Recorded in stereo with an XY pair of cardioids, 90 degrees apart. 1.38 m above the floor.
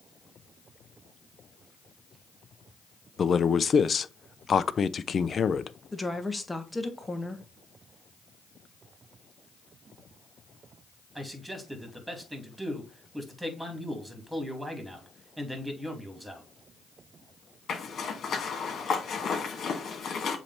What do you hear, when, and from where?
3.2 s a man speaking: 45° left, 0.6 m
5.9 s a woman speaking: 10° left, 1.6 m
11.2 s a man speaking: 10° right, 2.5 m
17.7 s a zipper: 60° left, 2.5 m